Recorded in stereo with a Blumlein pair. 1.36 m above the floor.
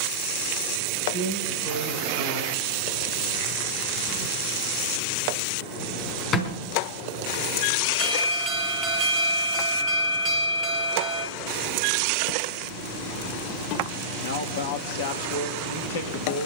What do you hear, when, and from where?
1.1 s a drawer: 25° left, 3.5 m
7.8 s an alarm: 25° right, 3 m
14.2 s a man speaking: 60° left, 2 m